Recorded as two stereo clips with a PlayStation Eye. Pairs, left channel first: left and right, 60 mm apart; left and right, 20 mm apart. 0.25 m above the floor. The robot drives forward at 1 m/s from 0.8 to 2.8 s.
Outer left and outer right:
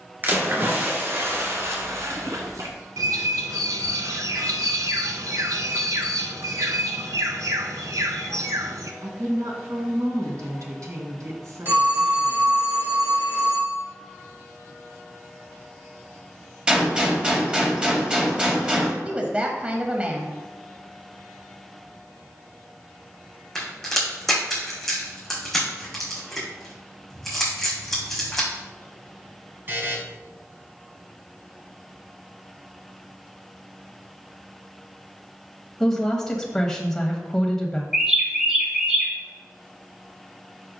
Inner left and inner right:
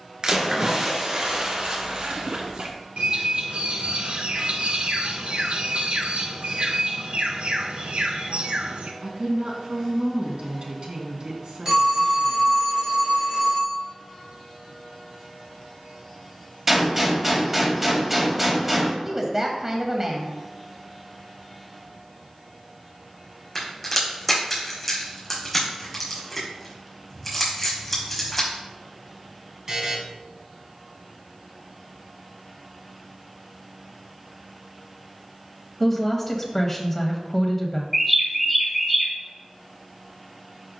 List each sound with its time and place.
0.2 s a splash: 40° right (ahead or behind), 2 m; by 2.7 s 60° right (ahead or behind), 1.5 m
3.0 s a bird: 75° right (ahead or behind), 0.8 m
9.0 s a woman speaking: 60° right (ahead or behind), 2.0 m
11.7 s a phone ringing: 40° right (ahead or behind), 3 m
16.7 s a gunshot: 15° right (ahead or behind), 1.6 m
19.0 s a woman speaking: 25° right (ahead or behind), 1.1 m
23.6 s a crack: 5° left (ahead or behind), 3.5 m
29.7 s a buzzer: 35° right (ahead or behind), 1.5 m
35.8 s a woman speaking: 10° left (ahead or behind), 1.2 m
37.9 s a bird: 10° right (ahead or behind), 2.5 m